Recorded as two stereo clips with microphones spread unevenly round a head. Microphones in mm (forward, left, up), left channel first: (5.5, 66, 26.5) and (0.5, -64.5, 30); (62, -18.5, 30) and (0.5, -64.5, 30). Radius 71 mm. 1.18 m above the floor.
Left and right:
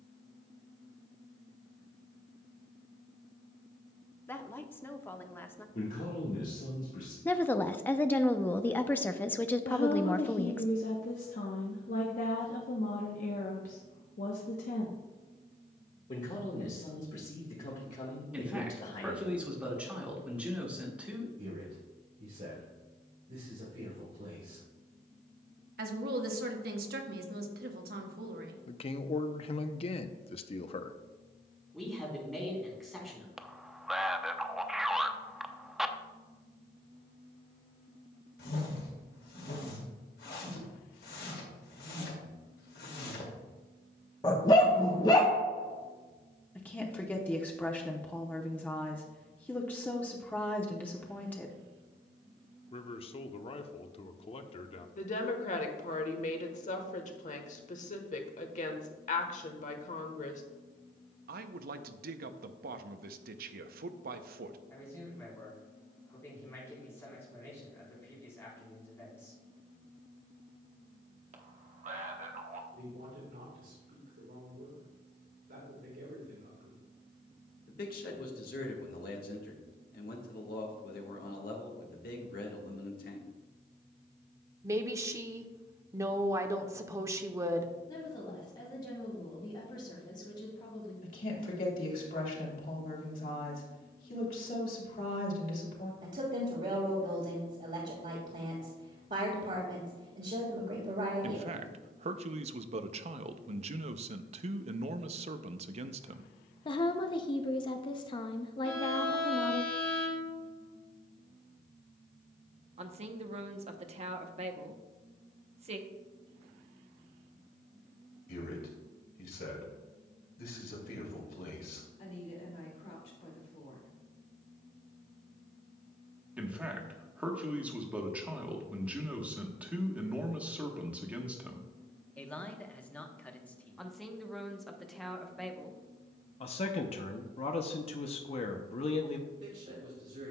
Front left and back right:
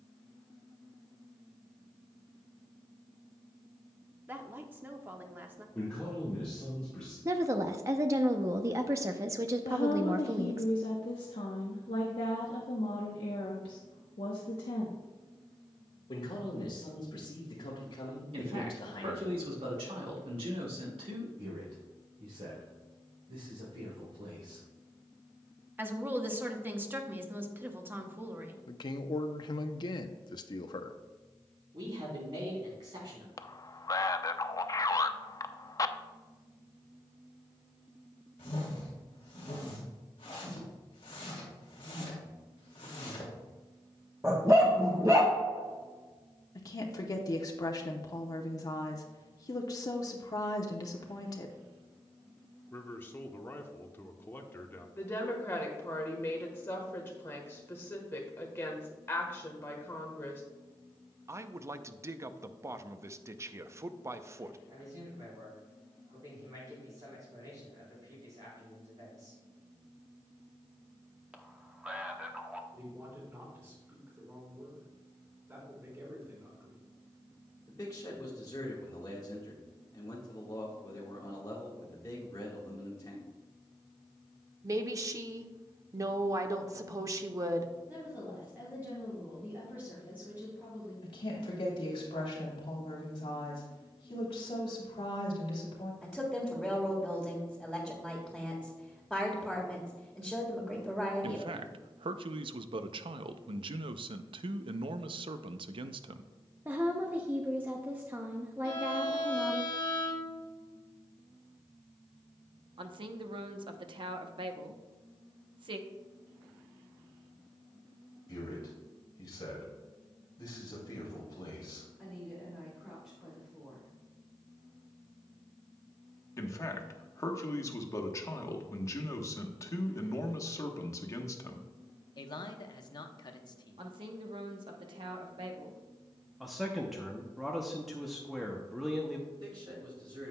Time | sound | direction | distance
4.3 | a woman speaking | 155° left | 0.7 m
5.8 | a man speaking | 115° left | 1.5 m
7.2 | a woman speaking | 160° left | 0.5 m
9.7 | a woman speaking | 55° left | 0.8 m
16.1 | a man speaking | 60° left | 1.7 m
18.3 | a man speaking | 175° right | 1.9 m
21.4 | a man speaking | 135° right | 3.5 m
25.8 | a woman speaking | 80° right | 1.2 m
28.7 | a man speaking | 50° left | 0.6 m
31.7 | a man speaking | 175° left | 3 m
33.4 | a man speaking | 5° right | 0.7 m
38.4 | a whoosh | 80° left | 2 m
44.2 | a dog barking | 150° left | 0.9 m
46.5 | a woman speaking | 15° left | 0.8 m
52.7 | a man speaking | 90° left | 0.7 m
55.0 | a woman speaking | 100° left | 1.2 m
61.3 | a man speaking | 90° right | 0.6 m
64.7 | a man speaking | 160° left | 3.5 m
71.3 | a man speaking | 70° right | 0.8 m
72.7 | a man speaking | 85° right | 3.5 m
77.7 | a man speaking | 95° left | 1.5 m
84.6 | a woman speaking | 150° right | 0.7 m
87.9 | a woman speaking | 145° left | 2.5 m
91.0 | a woman speaking | 65° left | 2.5 m
96.0 | a woman speaking | 60° right | 1.6 m
101.2 | a man speaking | 135° right | 0.5 m
106.7 | a woman speaking | 145° left | 0.5 m
108.6 | a violin | 10° left | 1.3 m
112.8 | a woman speaking | 135° right | 0.8 m
118.3 | a man speaking | 90° left | 2 m
122.0 | a woman speaking | 130° left | 3 m
126.4 | a man speaking | 10° right | 1.1 m
132.2 | a man speaking | 10° left | 0.9 m
133.8 | a woman speaking | 175° left | 0.9 m
136.4 | a man speaking | 125° left | 0.6 m
139.3 | a man speaking | 125° right | 2.5 m